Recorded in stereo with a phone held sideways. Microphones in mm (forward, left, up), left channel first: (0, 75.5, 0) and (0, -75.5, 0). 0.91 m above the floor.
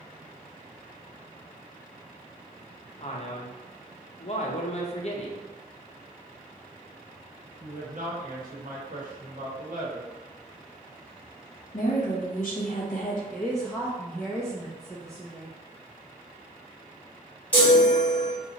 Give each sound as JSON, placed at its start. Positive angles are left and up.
{"t": 3.0, "sound": "a man speaking", "side_deg": 45, "distance_m": 0.6}
{"t": 7.6, "sound": "a woman speaking", "side_deg": -60, "distance_m": 1.1}
{"t": 11.7, "sound": "a woman speaking", "side_deg": 50, "distance_m": 1.1}
{"t": 13.3, "sound": "a woman speaking", "side_deg": 5, "distance_m": 0.5}
{"t": 17.5, "sound": "a chime", "side_deg": 10, "distance_m": 1.3}